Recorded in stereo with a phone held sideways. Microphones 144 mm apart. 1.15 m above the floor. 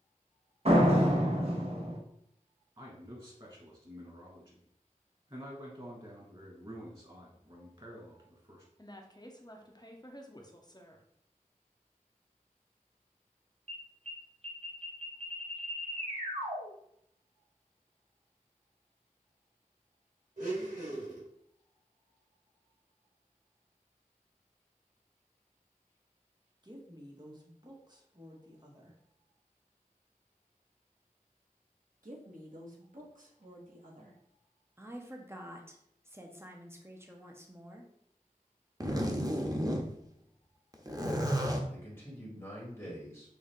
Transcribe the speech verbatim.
I am no specialist in mineralogy, and I went on down a very ruinous aisle running parallel to the first. In that case, he'll have to pay for his whistle, sir. Give me those books, roared the other. Give me those books, roared the other. I forgot, said Simon Screecher once more. They continued nine days,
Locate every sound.
0.7 s a door slam: 45° right (ahead or behind), 1.0 m
2.8 s a man speaking: 35° right (ahead or behind), 1.3 m
8.8 s a woman speaking: 30° left (ahead or behind), 0.6 m
13.7 s an alarm: 45° right (ahead or behind), 1.1 m
20.4 s a blender: 75° right (ahead or behind), 2.5 m
26.6 s a woman speaking: 30° right (ahead or behind), 1.1 m
32.0 s a woman speaking: 70° right (ahead or behind), 1.3 m
34.8 s a woman speaking: 15° right (ahead or behind), 0.6 m
38.8 s a zipper: 25° right (ahead or behind), 0.6 m
41.7 s a man speaking: 15° left (ahead or behind), 1.8 m